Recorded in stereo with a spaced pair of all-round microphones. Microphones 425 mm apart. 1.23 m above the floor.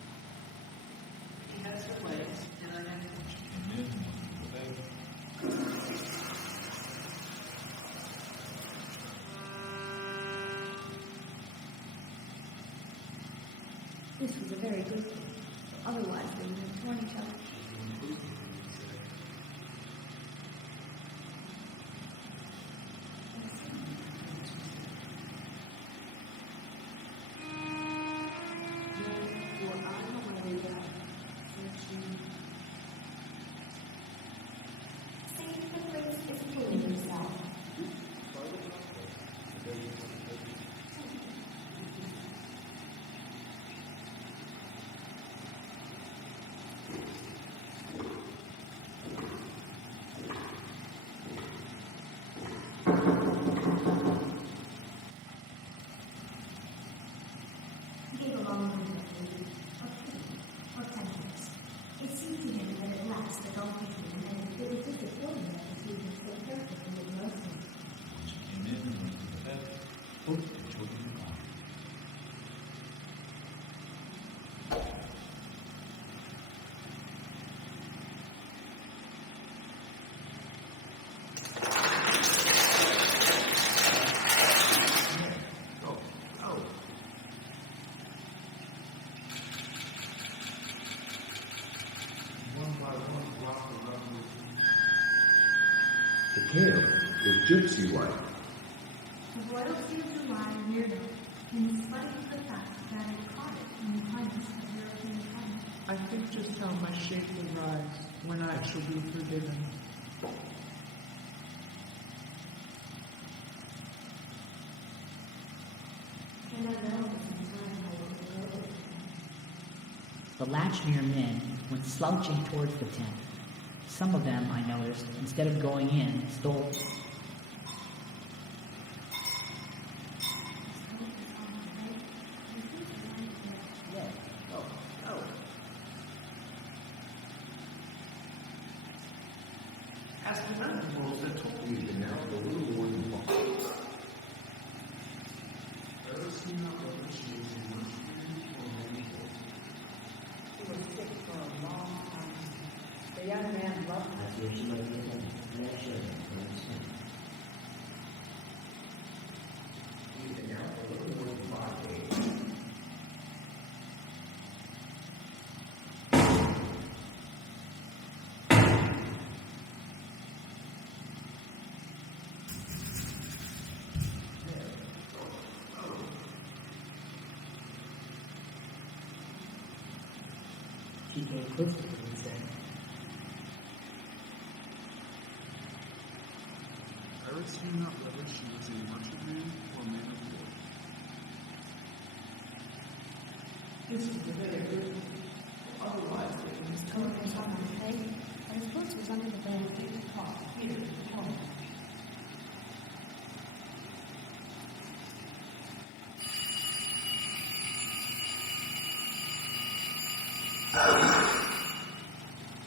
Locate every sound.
1.5 s a man speaking: 50° left (ahead or behind), 1.1 m
3.1 s a man speaking: 75° left (ahead or behind), 0.7 m
5.4 s a toilet flushing: 35° right (ahead or behind), 1.2 m
9.2 s a violin: centre (ahead or behind), 2.5 m
14.2 s a woman speaking: 20° right (ahead or behind), 0.8 m
17.4 s a man speaking: 35° left (ahead or behind), 2.5 m
23.3 s a woman speaking: 85° right, 2.5 m
27.4 s a violin: 45° left (ahead or behind), 1.2 m
28.9 s a woman speaking: 45° left (ahead or behind), 1.3 m
35.3 s a woman speaking: 80° right, 2.5 m
37.6 s a man speaking: 10° left (ahead or behind), 1.1 m
40.9 s a woman speaking: 20° right (ahead or behind), 2 m
46.9 s tapping: 20° left (ahead or behind), 3 m
52.9 s knocking: 50° right (ahead or behind), 2.5 m
58.1 s a woman speaking: 50° right (ahead or behind), 3 m
64.6 s a woman speaking: 30° left (ahead or behind), 3.5 m
68.1 s a man speaking: 75° left (ahead or behind), 0.7 m
74.7 s a whoosh: 35° left (ahead or behind), 0.6 m
81.4 s crumpling: 65° right (ahead or behind), 1.4 m
85.1 s a man speaking: 55° right (ahead or behind), 0.7 m
89.3 s a camera shutter: 45° left (ahead or behind), 1.5 m
92.3 s a man speaking: 50° right (ahead or behind), 3 m
94.6 s a flute: 75° right (ahead or behind), 3 m
96.4 s a man speaking: 30° right (ahead or behind), 0.5 m
99.3 s a woman speaking: 80° right, 3 m
105.9 s a woman speaking: 30° right (ahead or behind), 0.7 m
110.2 s a splash: 50° left (ahead or behind), 1.9 m
116.4 s a woman speaking: 10° left (ahead or behind), 2 m
120.4 s a man speaking: centre (ahead or behind), 0.6 m
126.7 s cutlery clinking: 20° right (ahead or behind), 2.5 m
130.7 s a woman speaking: 60° right (ahead or behind), 1.4 m
133.9 s a man speaking: 15° left (ahead or behind), 0.8 m
140.2 s a man speaking: 55° right (ahead or behind), 1.5 m
141.6 s a man speaking: 5° right (ahead or behind), 3 m
143.3 s a splash: 70° right (ahead or behind), 3.5 m
146.0 s a man speaking: 30° left (ahead or behind), 2.0 m
150.6 s a woman speaking: 5° right (ahead or behind), 1.6 m
154.2 s a man speaking: 35° left (ahead or behind), 1.2 m
160.1 s a man speaking: 20° left (ahead or behind), 2 m
162.1 s a snare drum: 65° right (ahead or behind), 3 m
166.1 s a door slam: centre (ahead or behind), 1.6 m
172.5 s writing: 30° right (ahead or behind), 1.5 m
174.4 s a man speaking: 20° left (ahead or behind), 3.5 m
181.1 s a man speaking: 5° right (ahead or behind), 1.3 m
187.2 s a man speaking: 40° right (ahead or behind), 0.6 m
193.9 s a woman speaking: 45° right (ahead or behind), 1.5 m
196.7 s a woman speaking: 65° left (ahead or behind), 0.7 m
199.5 s a woman speaking: 65° right (ahead or behind), 1.4 m
206.2 s a phone ringing: 10° left (ahead or behind), 0.9 m
210.7 s dishes clattering: 10° left (ahead or behind), 1.9 m